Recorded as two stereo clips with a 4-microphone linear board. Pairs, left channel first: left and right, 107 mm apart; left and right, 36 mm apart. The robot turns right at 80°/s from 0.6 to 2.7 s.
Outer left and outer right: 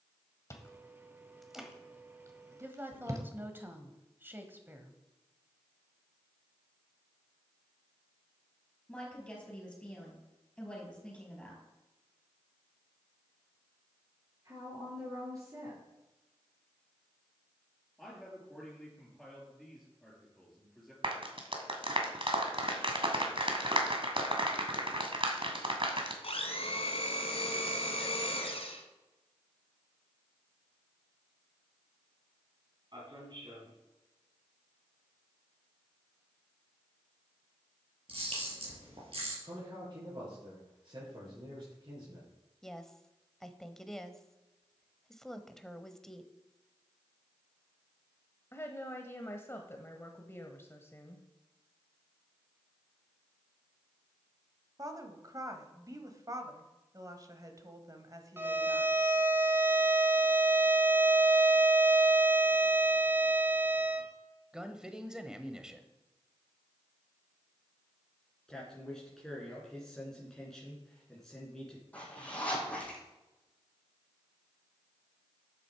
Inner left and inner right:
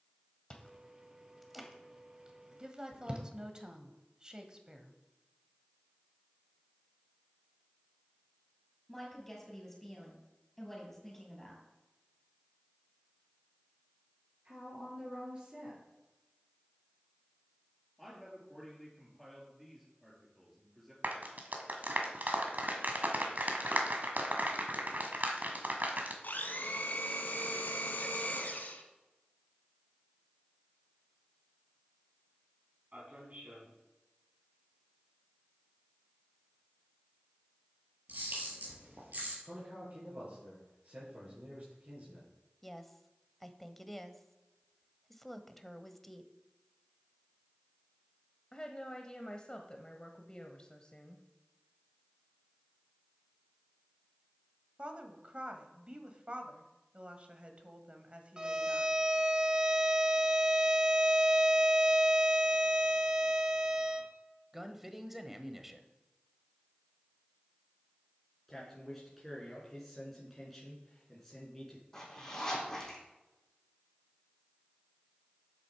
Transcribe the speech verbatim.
Give thy thoughts no tongue. Shakespeare. Mike could guess what he was feeling and what he was thinking about. How on the wrong scent? I have accordingly compiled these articles and present. Attention. Konka Kinnevalster sent for his nearest kinsman. Yes, I think it is. His look at her was deep. I had no idea myself that my work would be over so soon. Father will cry. Be with father, Elisha had told them as he lay dying. Gun fittings and ammunition. Captain wished to carry out his son's intention and send me to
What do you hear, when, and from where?
0.5 s chewing: 30° left (ahead or behind), 1.8 m; by 3.2 s 30° right (ahead or behind), 1.8 m
2.6 s a woman speaking: 25° right (ahead or behind), 1.5 m; by 5.0 s 20° right (ahead or behind), 1.5 m
8.9 s a woman speaking: 10° left (ahead or behind), 5.5 m
14.4 s a woman speaking: 30° right (ahead or behind), 5 m
18.0 s a man speaking: centre (ahead or behind), 5.5 m
21.0 s a clap: 55° right (ahead or behind), 1.8 m
26.2 s a blender: 65° left (ahead or behind), 2 m
32.9 s a man speaking: 45° right (ahead or behind), 2.5 m
38.1 s a camera shutter: 60° right (ahead or behind), 4.5 m
39.5 s a man speaking: 40° right (ahead or behind), 5 m
42.6 s a woman speaking: 5° left (ahead or behind), 1.0 m
48.5 s a woman speaking: 25° left (ahead or behind), 1.1 m
54.8 s a woman speaking: 35° right (ahead or behind), 1.4 m
58.4 s a violin: 20° right (ahead or behind), 0.9 m
64.5 s a man speaking: 5° right (ahead or behind), 1.0 m
68.5 s a man speaking: 5° left (ahead or behind), 3.5 m
71.9 s a zipper: 15° left (ahead or behind), 4.5 m